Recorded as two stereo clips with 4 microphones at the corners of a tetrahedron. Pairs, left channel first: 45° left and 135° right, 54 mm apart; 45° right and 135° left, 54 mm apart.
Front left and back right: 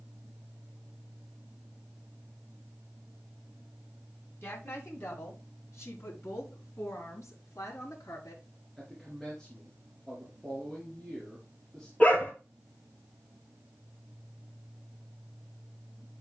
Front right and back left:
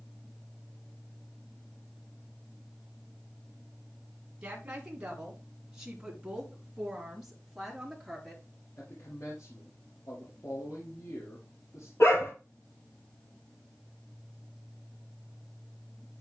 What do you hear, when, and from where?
4.4 s a woman speaking: 70° left, 2.5 m; by 8.4 s 45° left, 4.5 m
8.8 s a man speaking: 40° right, 4 m
12.0 s a dog barking: 15° right, 3.5 m